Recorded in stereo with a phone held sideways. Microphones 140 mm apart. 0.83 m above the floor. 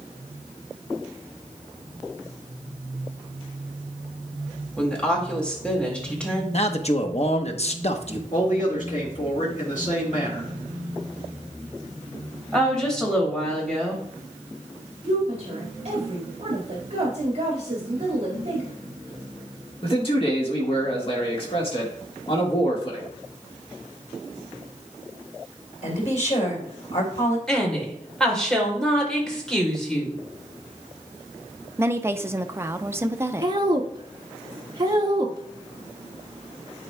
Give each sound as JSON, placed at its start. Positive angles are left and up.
{"t": 4.8, "sound": "a woman speaking", "side_deg": 10, "distance_m": 2.0}
{"t": 6.5, "sound": "a man speaking", "side_deg": 50, "distance_m": 0.8}
{"t": 8.3, "sound": "a man speaking", "side_deg": 60, "distance_m": 1.9}
{"t": 12.5, "sound": "a woman speaking", "side_deg": 5, "distance_m": 3.0}
{"t": 15.0, "sound": "a woman speaking", "side_deg": -50, "distance_m": 1.6}
{"t": 19.8, "sound": "a man speaking", "side_deg": 40, "distance_m": 1.6}
{"t": 25.8, "sound": "a woman speaking", "side_deg": 60, "distance_m": 3.0}
{"t": 27.5, "sound": "a woman speaking", "side_deg": 5, "distance_m": 2.5}
{"t": 31.8, "sound": "a woman speaking", "side_deg": -20, "distance_m": 0.5}
{"t": 33.4, "sound": "a woman speaking", "side_deg": -30, "distance_m": 1.3}